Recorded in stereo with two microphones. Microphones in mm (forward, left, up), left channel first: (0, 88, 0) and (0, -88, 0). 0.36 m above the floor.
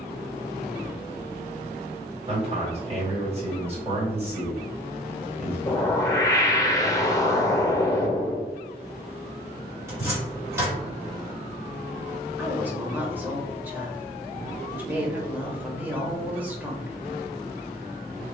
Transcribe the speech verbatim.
Sometimes Andrew would see him squirm his seat. I was my mother's only child, which made her love for me all the stronger.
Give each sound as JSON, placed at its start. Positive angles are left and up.
{"t": 2.3, "sound": "a man speaking", "side_deg": -35, "distance_m": 1.6}
{"t": 5.7, "sound": "a whoosh", "side_deg": 20, "distance_m": 0.7}
{"t": 9.9, "sound": "a cupboard door", "side_deg": -15, "distance_m": 1.4}
{"t": 12.4, "sound": "a woman speaking", "side_deg": -10, "distance_m": 0.9}